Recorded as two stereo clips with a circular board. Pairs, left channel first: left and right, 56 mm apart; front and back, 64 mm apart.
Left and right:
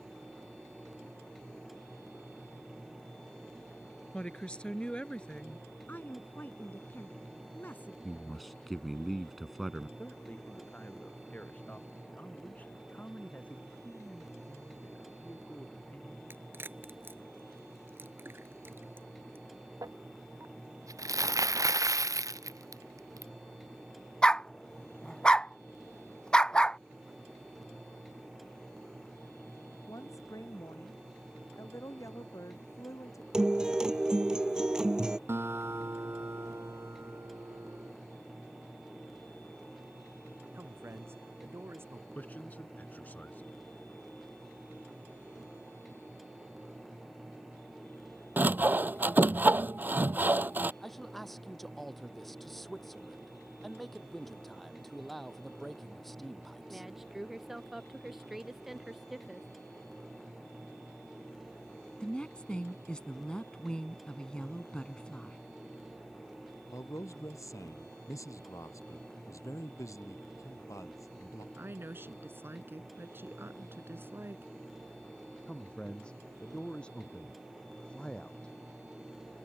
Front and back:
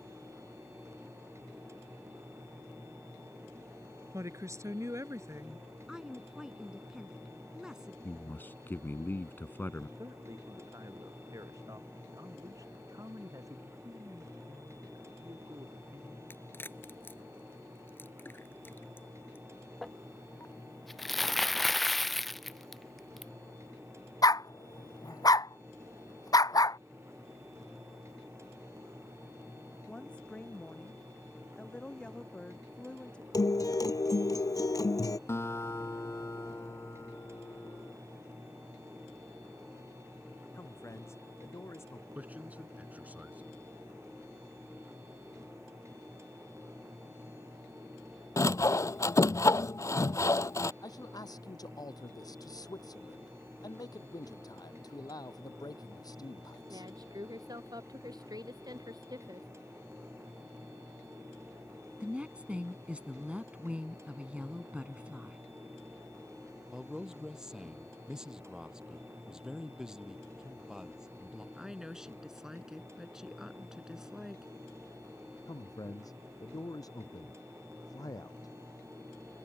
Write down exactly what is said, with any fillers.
Monte Cristo knew everything. I am quite independent. Less of you must give me leave to flutter. Thirdly, from the time of Aristophanes, comedy has a One spring morning, a little yellow bird flew into Come, friends, the door is open. Questions and exercises. I shall ask you to alter this to Switzerland and make it wintertime to allow for the breaking of steam pipes. Madge drew herself up to her straightest and her stiffest. The next thing is the left wing of a yellow butterfly. While Rosebreast sang, Missus Grosbeak was very busy picking buds and blocking. I know she'd dislike it, but she oughtn't to dislike. Come, friends, the door is open. Fly out.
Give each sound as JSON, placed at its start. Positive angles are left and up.
{"t": 4.1, "sound": "a woman speaking", "azimuth_deg": 160}
{"t": 5.9, "sound": "a woman speaking", "azimuth_deg": 110}
{"t": 8.0, "sound": "a man speaking", "azimuth_deg": 0}
{"t": 10.0, "sound": "a man speaking", "azimuth_deg": 150}
{"t": 16.3, "sound": "a crack", "azimuth_deg": -50}
{"t": 19.8, "sound": "crumpling", "azimuth_deg": -90}
{"t": 24.2, "sound": "a dog barking", "azimuth_deg": 15}
{"t": 29.9, "sound": "a woman speaking", "azimuth_deg": 75}
{"t": 33.3, "sound": "a guitar", "azimuth_deg": -15}
{"t": 35.3, "sound": "a guitar", "azimuth_deg": -50}
{"t": 40.5, "sound": "a man speaking", "azimuth_deg": -45}
{"t": 42.1, "sound": "a man speaking", "azimuth_deg": 130}
{"t": 48.4, "sound": "sawing", "azimuth_deg": -35}
{"t": 50.8, "sound": "a man speaking", "azimuth_deg": 0}
{"t": 56.7, "sound": "a woman speaking", "azimuth_deg": -175}
{"t": 62.0, "sound": "a woman speaking", "azimuth_deg": 140}
{"t": 66.7, "sound": "a man speaking", "azimuth_deg": 100}
{"t": 71.6, "sound": "a woman speaking", "azimuth_deg": -105}
{"t": 75.5, "sound": "a man speaking", "azimuth_deg": 20}